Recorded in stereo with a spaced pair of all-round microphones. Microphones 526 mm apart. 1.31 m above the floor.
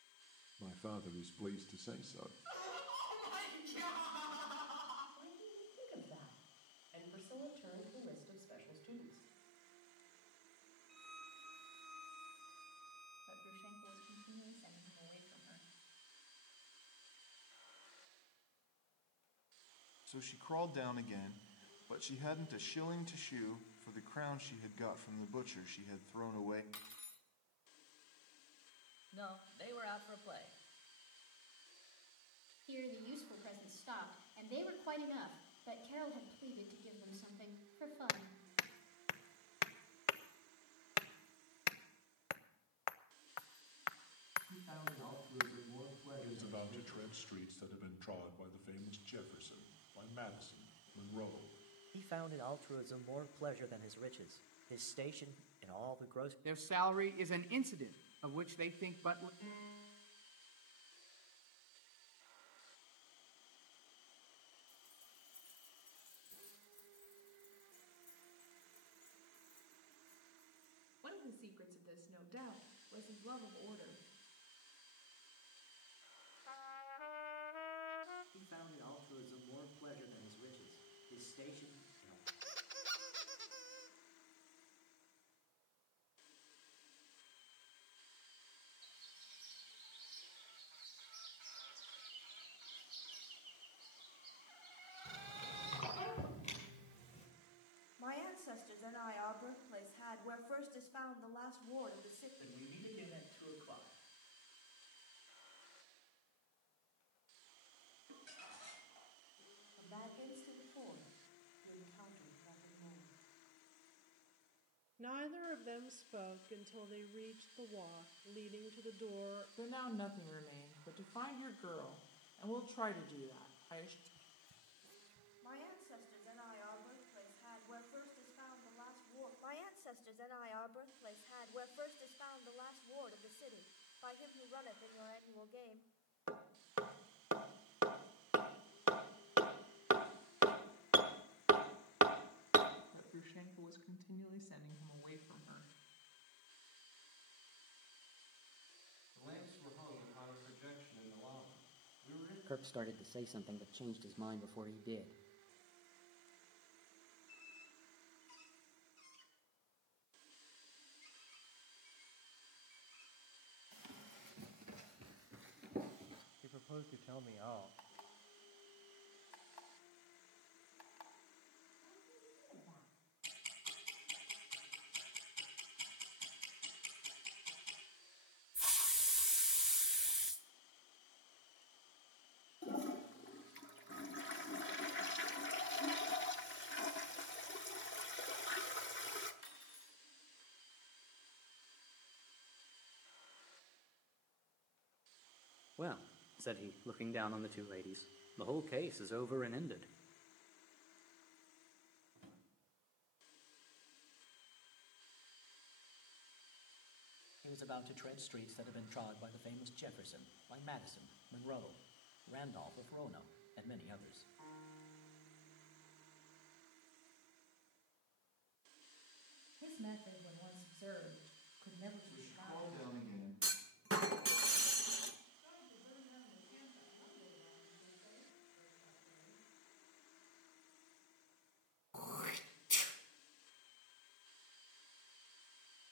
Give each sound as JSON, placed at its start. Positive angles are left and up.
{"t": 0.6, "sound": "a man speaking", "side_deg": 0, "distance_m": 0.9}
{"t": 2.5, "sound": "laughter", "side_deg": -80, "distance_m": 4.5}
{"t": 5.2, "sound": "a woman speaking", "side_deg": -85, "distance_m": 5.0}
{"t": 10.9, "sound": "a violin", "side_deg": 0, "distance_m": 1.5}
{"t": 13.3, "sound": "a woman speaking", "side_deg": -60, "distance_m": 2.0}
{"t": 20.1, "sound": "a man speaking", "side_deg": 50, "distance_m": 0.8}
{"t": 26.7, "sound": "cutlery clinking", "side_deg": 35, "distance_m": 1.0}
{"t": 29.1, "sound": "a man speaking", "side_deg": 75, "distance_m": 1.5}
{"t": 32.7, "sound": "a woman speaking", "side_deg": -60, "distance_m": 2.5}
{"t": 38.1, "sound": "hammering", "side_deg": 75, "distance_m": 0.5}
{"t": 44.5, "sound": "a man speaking", "side_deg": -45, "distance_m": 9.5}
{"t": 46.2, "sound": "a man speaking", "side_deg": 70, "distance_m": 1.6}
{"t": 51.9, "sound": "a man speaking", "side_deg": -75, "distance_m": 0.7}
{"t": 56.5, "sound": "a man speaking", "side_deg": -40, "distance_m": 0.6}
{"t": 59.4, "sound": "a piano", "side_deg": 45, "distance_m": 9.0}
{"t": 64.7, "sound": "keys jangling", "side_deg": 70, "distance_m": 3.0}
{"t": 71.0, "sound": "a woman speaking", "side_deg": -30, "distance_m": 2.0}
{"t": 76.5, "sound": "a trumpet", "side_deg": 65, "distance_m": 0.6}
{"t": 78.3, "sound": "a man speaking", "side_deg": 35, "distance_m": 2.5}
{"t": 82.3, "sound": "a squeak", "side_deg": -25, "distance_m": 0.5}
{"t": 88.8, "sound": "a bird", "side_deg": -65, "distance_m": 0.9}
{"t": 95.0, "sound": "a squeak", "side_deg": 15, "distance_m": 7.5}
{"t": 98.0, "sound": "a woman speaking", "side_deg": 60, "distance_m": 2.0}
{"t": 102.4, "sound": "a man speaking", "side_deg": 70, "distance_m": 3.0}
{"t": 108.1, "sound": "crumpling", "side_deg": -55, "distance_m": 5.0}
{"t": 109.8, "sound": "a woman speaking", "side_deg": 70, "distance_m": 3.5}
{"t": 115.0, "sound": "a woman speaking", "side_deg": -15, "distance_m": 0.7}
{"t": 119.6, "sound": "a woman speaking", "side_deg": 10, "distance_m": 1.5}
{"t": 124.0, "sound": "whispering", "side_deg": -75, "distance_m": 0.9}
{"t": 125.4, "sound": "a woman speaking", "side_deg": 60, "distance_m": 3.0}
{"t": 129.4, "sound": "a woman speaking", "side_deg": 80, "distance_m": 0.8}
{"t": 136.3, "sound": "hammering", "side_deg": -25, "distance_m": 1.0}
{"t": 142.9, "sound": "a woman speaking", "side_deg": 40, "distance_m": 1.7}
{"t": 149.2, "sound": "a man speaking", "side_deg": 60, "distance_m": 8.0}
{"t": 152.5, "sound": "a man speaking", "side_deg": -10, "distance_m": 0.8}
{"t": 157.3, "sound": "a squeak", "side_deg": 65, "distance_m": 2.5}
{"t": 163.7, "sound": "running footsteps", "side_deg": -40, "distance_m": 1.9}
{"t": 166.4, "sound": "a man speaking", "side_deg": -75, "distance_m": 0.6}
{"t": 167.8, "sound": "an alarm clock", "side_deg": 45, "distance_m": 1.4}
{"t": 171.8, "sound": "a woman speaking", "side_deg": 50, "distance_m": 10.0}
{"t": 173.2, "sound": "ticking", "side_deg": -60, "distance_m": 4.5}
{"t": 178.6, "sound": "a hiss", "side_deg": 0, "distance_m": 0.6}
{"t": 182.6, "sound": "a toilet flushing", "side_deg": 20, "distance_m": 1.0}
{"t": 189.4, "sound": "cutlery clinking", "side_deg": 70, "distance_m": 3.0}
{"t": 195.8, "sound": "a man speaking", "side_deg": -5, "distance_m": 0.7}
{"t": 202.2, "sound": "a drawer", "side_deg": -55, "distance_m": 2.0}
{"t": 207.4, "sound": "a man speaking", "side_deg": 60, "distance_m": 1.0}
{"t": 214.4, "sound": "a piano", "side_deg": 35, "distance_m": 4.5}
{"t": 219.6, "sound": "a woman speaking", "side_deg": -50, "distance_m": 1.4}
{"t": 222.0, "sound": "a man speaking", "side_deg": 45, "distance_m": 9.0}
{"t": 223.4, "sound": "a clunk", "side_deg": -25, "distance_m": 1.1}
{"t": 225.4, "sound": "a woman speaking", "side_deg": 55, "distance_m": 4.5}
{"t": 231.9, "sound": "throat clearing", "side_deg": 35, "distance_m": 1.2}